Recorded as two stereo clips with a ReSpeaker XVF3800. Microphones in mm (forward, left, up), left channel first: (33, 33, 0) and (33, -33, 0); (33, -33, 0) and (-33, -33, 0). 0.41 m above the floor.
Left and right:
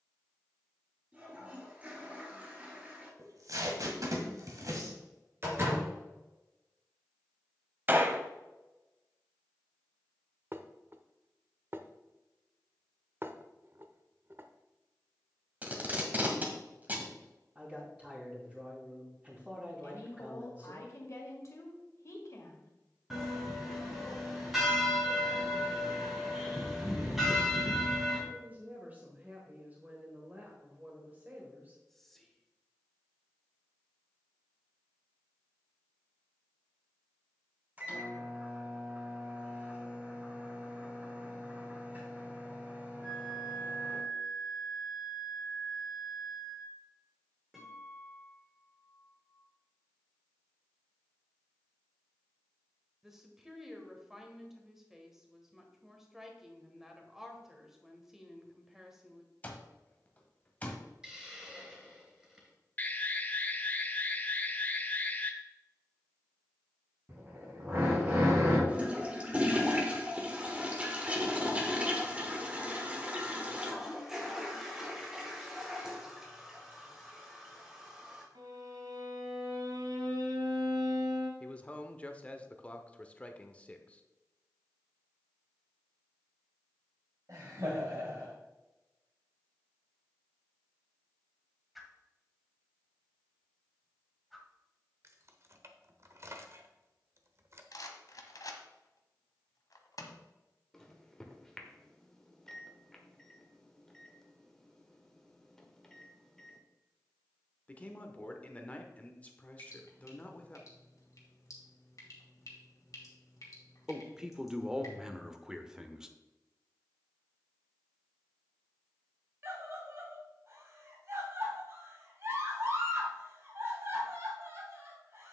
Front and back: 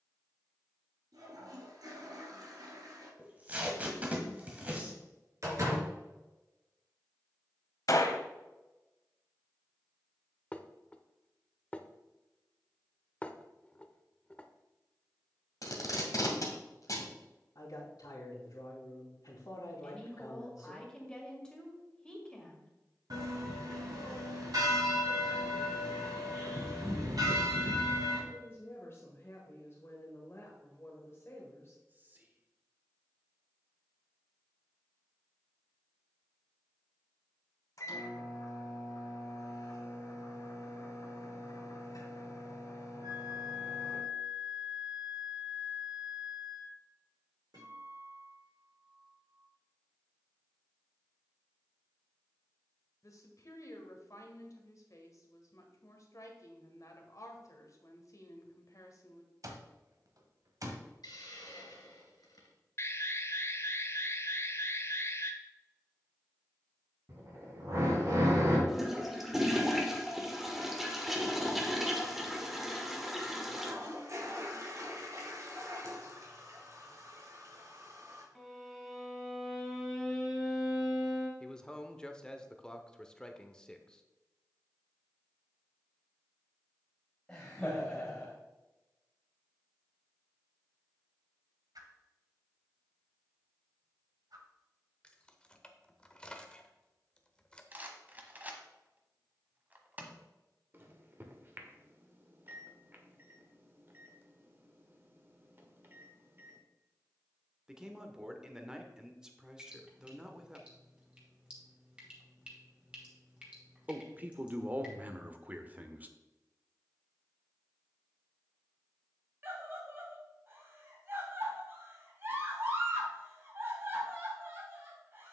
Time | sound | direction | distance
1.1 | a toilet flushing | 155° right | 2 m
3.2 | tape being pulled | 115° right | 1.8 m
5.4 | a door slam | 140° right | 3.5 m
7.9 | a gunshot | 30° right | 1.0 m
10.5 | dishes clattering | 60° right | 0.6 m
15.6 | tape being pulled | 25° right | 1.8 m
17.6 | a man speaking | 20° right | 2.5 m
19.8 | a woman speaking | 75° left | 2 m
23.1 | a bell | 170° right | 3.5 m
28.3 | a woman speaking | 35° right | 1.6 m
31.9 | whispering | 175° left | 1.2 m
37.8 | a microwave | 25° right | 3 m
43.0 | a flute | 170° right | 3.5 m
47.5 | a guitar | 170° right | 4.5 m
53.0 | a woman speaking | 5° right | 1.6 m
59.4 | an alarm clock | 155° left | 1.4 m
61.0 | a hiss | 5° right | 3 m
62.8 | an alarm | 30° left | 0.8 m
67.1 | a drill | 140° right | 4 m
68.7 | a toilet flushing | 100° right | 1.4 m
73.5 | a toilet flushing | 165° right | 1.9 m
78.3 | a violin | 90° right | 1.7 m
81.4 | a man speaking | 60° left | 0.8 m
87.3 | laughter | 70° right | 1.7 m
91.8 | a whoosh | 175° right | 1.4 m
95.0 | keys jangling | 70° right | 0.9 m
97.7 | a rattle | 120° left | 1.1 m
100.7 | a microwave | 170° left | 1.2 m
107.7 | a man speaking | 115° left | 1.0 m
109.6 | dripping | 110° left | 2.5 m
113.9 | a man speaking | 155° right | 0.8 m
119.4 | a scream | 130° right | 2.5 m